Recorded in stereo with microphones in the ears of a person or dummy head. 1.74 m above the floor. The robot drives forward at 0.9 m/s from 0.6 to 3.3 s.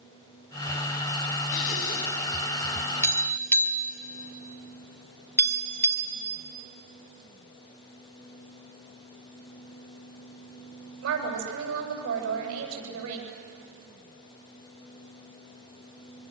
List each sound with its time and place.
1.5 s breathing: 45° left (ahead or behind), 2.5 m; by 2.0 s 50° left (ahead or behind), 2.5 m
3.0 s tapping: 15° left (ahead or behind), 1.7 m
11.0 s a woman speaking: 80° right, 8 m